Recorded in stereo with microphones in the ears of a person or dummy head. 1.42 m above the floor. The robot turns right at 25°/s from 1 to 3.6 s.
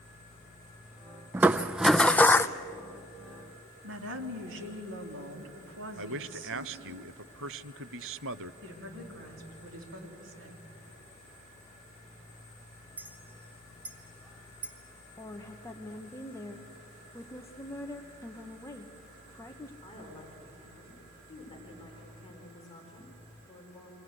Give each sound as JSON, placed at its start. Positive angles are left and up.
{"t": 1.3, "sound": "crushing", "azimuth_deg": -15, "distance_m": 0.6}
{"t": 3.8, "sound": "a woman speaking", "side_deg": -75, "distance_m": 2.5}
{"t": 6.0, "sound": "a man speaking", "side_deg": -65, "distance_m": 0.6}
{"t": 8.6, "sound": "a woman speaking", "side_deg": -70, "distance_m": 3.5}
{"t": 13.0, "sound": "a clink", "side_deg": -5, "distance_m": 3.0}
{"t": 15.2, "sound": "a woman speaking", "side_deg": 10, "distance_m": 1.3}
{"t": 19.8, "sound": "a woman speaking", "side_deg": 25, "distance_m": 4.5}